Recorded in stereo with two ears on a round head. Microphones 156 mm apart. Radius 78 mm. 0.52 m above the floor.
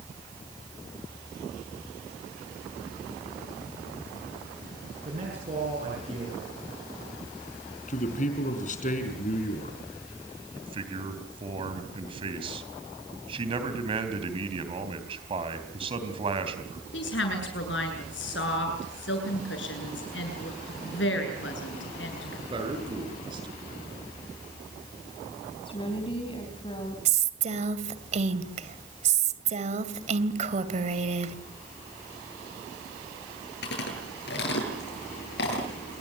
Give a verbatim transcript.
The next fall on a hero. To the people of the state of New York. Figure, form, and face. She never demanded immediate homage by the sudden flash of her. These hammocks were lined with soft, silken cushions and looked very pleasant and very cool. Serenity from Stealth Incorporated. Stealth Incorporated.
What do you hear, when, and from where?
5.0 s a man speaking: 35° right (ahead or behind), 8 m
7.9 s a man speaking: 45° left (ahead or behind), 4.5 m
10.6 s a man speaking: 30° right (ahead or behind), 3.5 m
16.9 s a woman speaking: 75° left (ahead or behind), 8.5 m
22.5 s a man speaking: 30° right (ahead or behind), 7.5 m
25.6 s a woman speaking: 30° left (ahead or behind), 3.5 m
27.1 s a woman speaking: 40° right (ahead or behind), 2.5 m
33.6 s chewing: 70° left (ahead or behind), 9.5 m